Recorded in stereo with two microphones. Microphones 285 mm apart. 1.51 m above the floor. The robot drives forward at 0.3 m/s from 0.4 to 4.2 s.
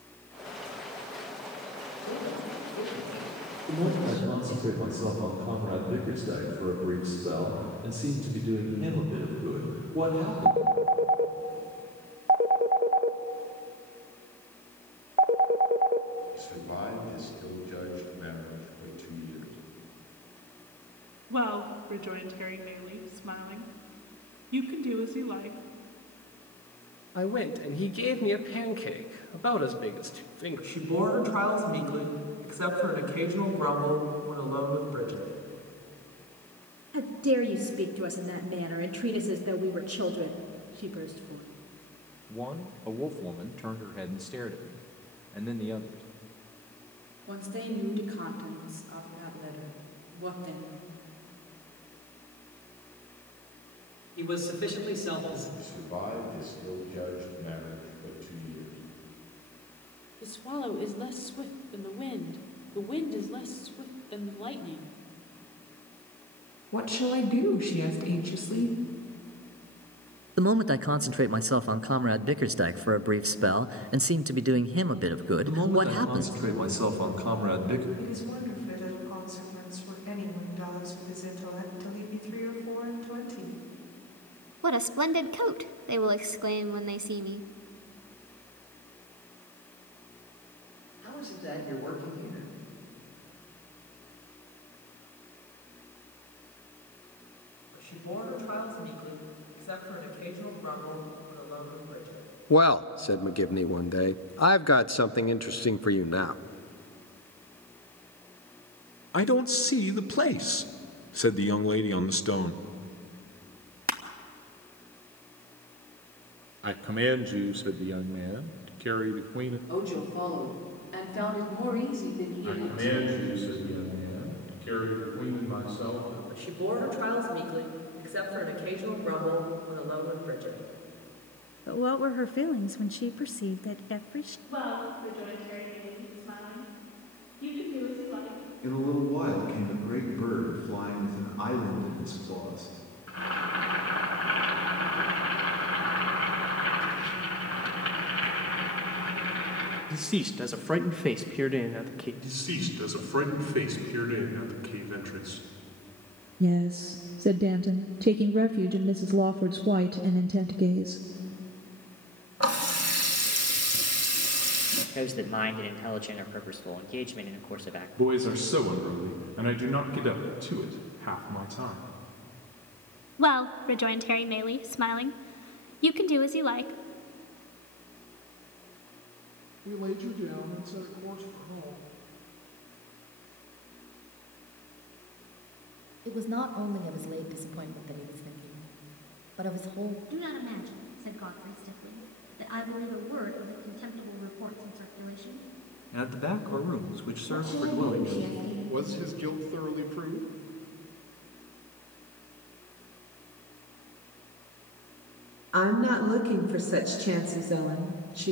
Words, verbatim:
Concentrate myself on Conrad Bickerstein for a brief spell and seemed to be doing him a bit of good. What happened? He survived his ill-judged marriage for two years. Well, rejoined Harry Bailey, smiling, you can do as you like. I went, and he gave me a pancake, about as big as two fingers. She bore her trials meekly, except for an occasional grumble when alone with Bridget. How dare you speak to us in that manner and treat us as though we were children, she burst forth. One, a wolf woman, turned her head and stared at me, and then the others. Once they knew the contents of that letter, what then? He was sufficiently selfless. He survived his ill-judged marriage for two years. The swallow is less swift than the wind. The wind is less swift than the lightning. What shall I do? She asked anxiously. The moment I concentrate myself on Comrade Bickerstaff for a brief spell and seem to be doing him a bit of good, the moment what I happens? Concentrate myself on Comrade Bicker. It is wonderfully little consequence what anyone does with his intellect till he be three or four and twenty. What a splendid coat, they will exclaim when they see me. How is it that you're working here? She bore her trials meekly, except for an occasional grumble when alone with Bridget. Well, said McGivney one day, I've got something interesting for you now. I don't see the place, said the young lady on the stone. I command you, said the young man, to carry the queen. Ojo followed, and found it more easy than he had. I command you, said the young man, to carry the queen and myself. But she bore her trials meekly, except for an occasional grumble when alone with Bridget. But what were her feelings when she perceived that every... Well, rejoined Harry Bailey, smiling, you can do as you like. In a little while came a great bird flying with an island in its claws. Deceased as a frightened face peered in at the cave. Deceased as a frightened face peered in at the cave entrance. Yes, said Danton, taking refuge in Missus Lawford's white and intent gaze. Shows that mind and intelligent or purposeful engagement in a course of action. Boys are so unruly, and I do not get up to it half my time. Well, rejoined Harry Bailey, smiling, you can do as you like. We laid you down and set a course for home. It was not only of his late disappointment that he was thinking, but of his whole... Do not imagine, said Godfrey stiffly, that I believe a word of the contemptible reports in circulation. And at the back are rooms which serve for dwelling. Was his guilt thoroughly proved? I'm not looking for such chances, Ellen. She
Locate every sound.
2.0 s a man speaking: 80° left, 6.5 m; by 4.7 s 75° left (ahead or behind), 6.5 m
3.7 s a man speaking: 25° right (ahead or behind), 4 m
10.4 s a phone ringing: 30° right (ahead or behind), 0.8 m
16.3 s a man speaking: 55° left (ahead or behind), 5.5 m
21.3 s a woman speaking: 85° right, 2.5 m
27.1 s a man speaking: 50° left (ahead or behind), 1.2 m
30.6 s a woman speaking: 85° right, 4.5 m
36.9 s a woman speaking: 55° right (ahead or behind), 1.6 m
42.3 s a man speaking: centre (ahead or behind), 1.1 m
47.3 s a woman speaking: 45° right (ahead or behind), 4 m
54.2 s a man speaking: 65° left (ahead or behind), 5 m
55.6 s a man speaking: 30° left (ahead or behind), 6 m
60.2 s a woman speaking: 20° left (ahead or behind), 1.9 m
66.7 s a woman speaking: 65° left (ahead or behind), 2 m
70.4 s a man speaking: 50° right (ahead or behind), 0.6 m
75.5 s a man speaking: 80° right, 2.5 m
78.0 s a woman speaking: 60° left (ahead or behind), 6 m
84.6 s a woman speaking: 85° right, 0.8 m
91.0 s a man speaking: 50° left (ahead or behind), 5 m
97.7 s a woman speaking: 80° left, 6 m
102.5 s a man speaking: 65° left (ahead or behind), 0.5 m
109.1 s a man speaking: 50° left (ahead or behind), 0.8 m
113.9 s crushing: 30° right (ahead or behind), 1.1 m
116.6 s a man speaking: 45° right (ahead or behind), 0.8 m
119.7 s a woman speaking: 40° left (ahead or behind), 4 m
122.4 s a man speaking: 60° left (ahead or behind), 6.5 m
126.3 s a woman speaking: 45° right (ahead or behind), 6 m
131.7 s a woman speaking: 50° left (ahead or behind), 0.6 m
134.5 s a woman speaking: 60° left (ahead or behind), 5 m
138.6 s a man speaking: 85° left, 3.5 m
143.1 s boiling: 50° right (ahead or behind), 4 m
149.9 s a man speaking: centre (ahead or behind), 1.1 m
152.2 s a man speaking: 65° right (ahead or behind), 3.5 m
156.4 s a woman speaking: 35° right (ahead or behind), 0.7 m
162.4 s a running tap: 60° right (ahead or behind), 1.5 m
164.9 s a man speaking: 30° left (ahead or behind), 1.6 m
168.0 s a man speaking: 60° right (ahead or behind), 1.6 m
173.2 s a woman speaking: 75° left (ahead or behind), 0.7 m
179.7 s a woman speaking: 50° right (ahead or behind), 1.7 m
186.1 s a woman speaking: 40° right (ahead or behind), 1.8 m
190.1 s a woman speaking: 80° right, 1.9 m
195.9 s a man speaking: 75° left (ahead or behind), 1.5 m
197.3 s a woman speaking: 50° left (ahead or behind), 3.5 m
198.7 s a man speaking: 60° right (ahead or behind), 2 m
205.5 s a woman speaking: 60° right (ahead or behind), 1.6 m